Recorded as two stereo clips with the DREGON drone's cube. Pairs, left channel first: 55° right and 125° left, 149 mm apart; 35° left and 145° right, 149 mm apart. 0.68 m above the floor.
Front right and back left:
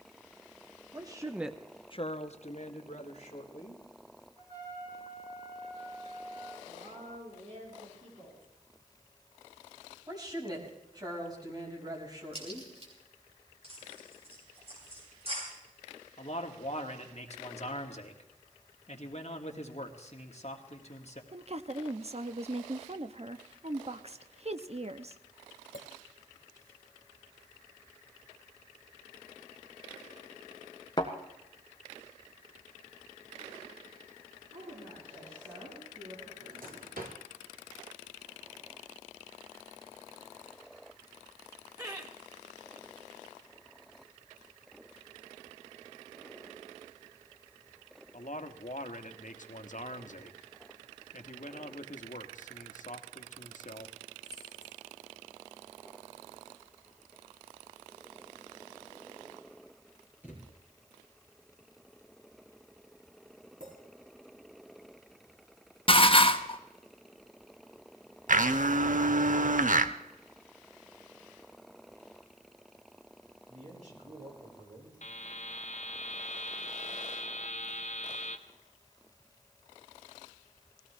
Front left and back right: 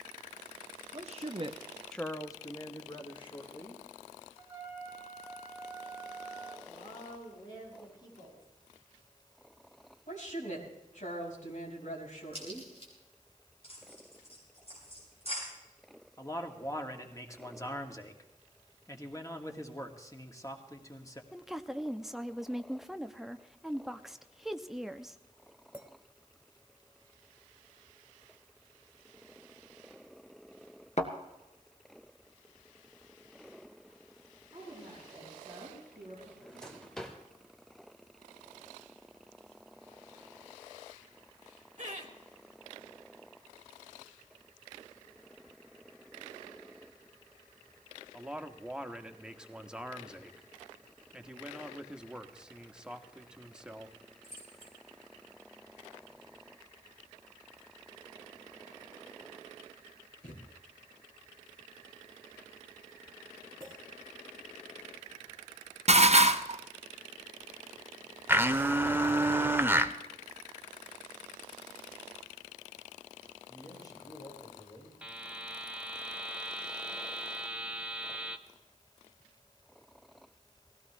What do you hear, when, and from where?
0.9 s a woman speaking: straight behind, 1.3 m; by 3.8 s 15° right, 3 m
4.4 s a trumpet: 135° left, 9.5 m
6.7 s a woman speaking: 95° left, 8 m
10.1 s a woman speaking: 65° left, 4.5 m
12.3 s a crack: 80° left, 4 m
13.6 s tearing paper: 80° left, 7.5 m
16.2 s a man speaking: 30° right, 1.7 m
21.3 s a woman speaking: 130° left, 0.8 m
25.7 s a clink: 65° right, 1.5 m
31.0 s a thud: 5° left, 1.6 m
34.5 s a woman speaking: 145° left, 7 m
36.4 s a drawer: 120° left, 1.8 m
41.8 s laughter: 175° right, 2.5 m
48.1 s a man speaking: 60° right, 1.1 m
54.2 s keys jangling: 65° left, 9 m
60.2 s a thud: 45° left, 5 m
63.6 s a clink: 120° left, 6 m
65.9 s dishes clattering: 105° right, 0.8 m
68.3 s a blender: 140° left, 0.7 m
73.5 s a man speaking: 95° left, 4.5 m
75.0 s a buzzer: 65° right, 0.8 m